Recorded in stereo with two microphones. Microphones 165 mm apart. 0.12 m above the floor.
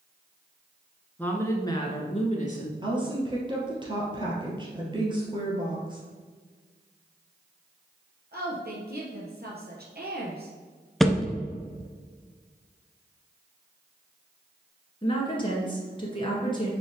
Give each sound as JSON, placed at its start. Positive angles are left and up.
{"t": 1.2, "sound": "a woman speaking", "side_deg": 10, "distance_m": 1.4}
{"t": 2.8, "sound": "a woman speaking", "side_deg": -25, "distance_m": 2.5}
{"t": 8.3, "sound": "a woman speaking", "side_deg": -65, "distance_m": 2.5}
{"t": 11.0, "sound": "a thud", "side_deg": 0, "distance_m": 0.9}
{"t": 15.0, "sound": "a woman speaking", "side_deg": 30, "distance_m": 1.9}